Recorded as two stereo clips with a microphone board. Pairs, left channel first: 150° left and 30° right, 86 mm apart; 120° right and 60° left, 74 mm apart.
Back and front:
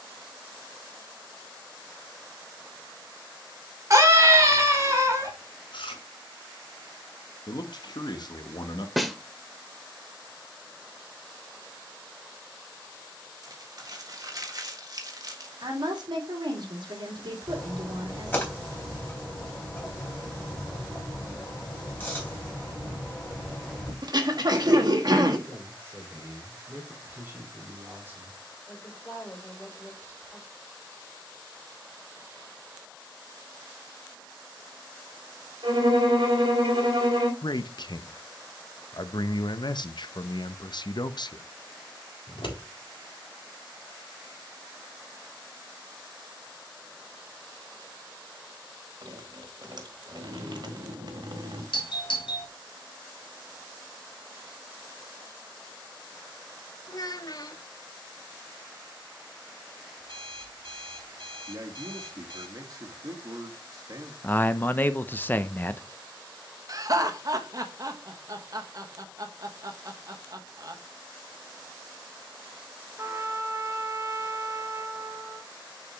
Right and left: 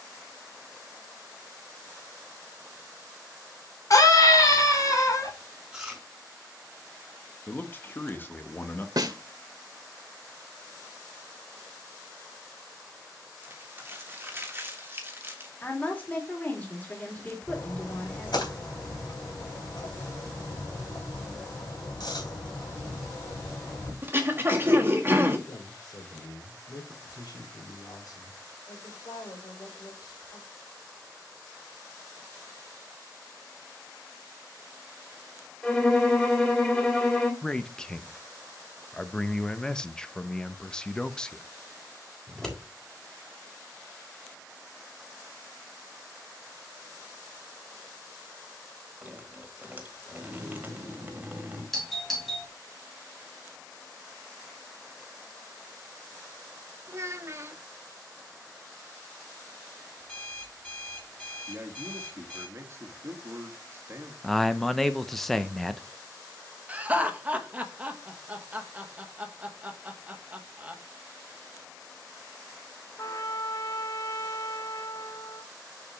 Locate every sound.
3.9 s a scream: 80° right, 3 m
5.7 s chewing: 140° left, 4 m
7.5 s a man speaking: straight behind, 1.0 m
9.0 s a snare drum: 60° left, 0.9 m
13.4 s crumpling: 5° left, 1.6 m
15.6 s a woman speaking: 55° right, 2.5 m
17.5 s a splash: 140° right, 3.5 m
24.0 s throat clearing: 5° left, 1.3 m
25.5 s a man speaking: 95° right, 2.5 m
28.7 s a woman speaking: 140° right, 4 m
35.6 s a violin: 45° right, 1.9 m
37.4 s a man speaking: 160° left, 0.6 m
42.3 s scissors: 155° left, 3 m
49.0 s dripping: 5° right, 1.3 m
51.7 s a doorbell: 155° left, 2.5 m
56.9 s a child speaking: 110° left, 0.6 m
60.0 s an alarm clock: 50° right, 1.9 m
61.5 s a man speaking: 10° left, 1.4 m
64.2 s a man speaking: 160° left, 0.5 m
66.7 s laughter: 5° right, 1.3 m
73.0 s a trumpet: 85° right, 1.2 m